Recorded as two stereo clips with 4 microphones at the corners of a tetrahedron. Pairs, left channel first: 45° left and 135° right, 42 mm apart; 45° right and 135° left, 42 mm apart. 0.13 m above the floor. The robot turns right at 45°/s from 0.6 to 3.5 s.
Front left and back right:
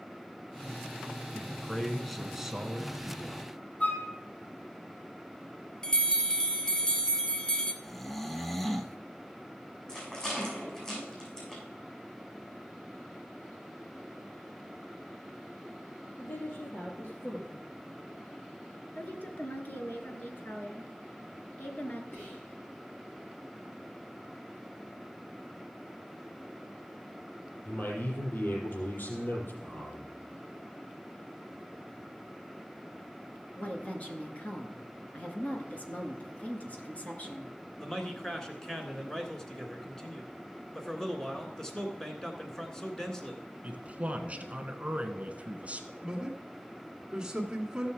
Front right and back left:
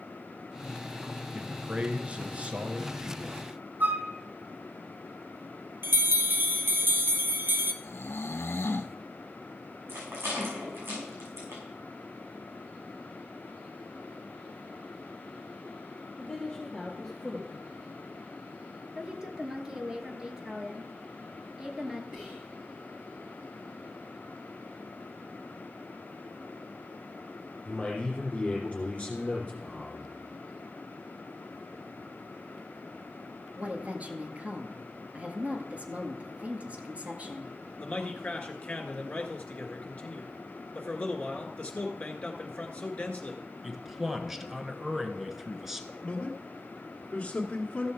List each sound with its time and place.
1.3 s a man speaking: 105° left, 1.2 m; by 3.4 s 165° right, 1.2 m
3.8 s a flute: 100° left, 1.4 m
5.8 s a bell: 120° left, 0.8 m
7.8 s snoring: 40° right, 0.8 m
9.9 s a rattle: 115° left, 6 m
16.2 s a woman speaking: 30° left, 3 m
18.9 s a woman speaking: 65° left, 1.9 m
22.1 s whispering: 75° left, 5.5 m
27.6 s a man speaking: 15° left, 5.5 m
33.6 s a woman speaking: 90° left, 2.0 m
37.8 s a man speaking: 25° right, 1.8 m
43.6 s a man speaking: 150° right, 1.2 m
46.0 s a man speaking: 75° right, 1.5 m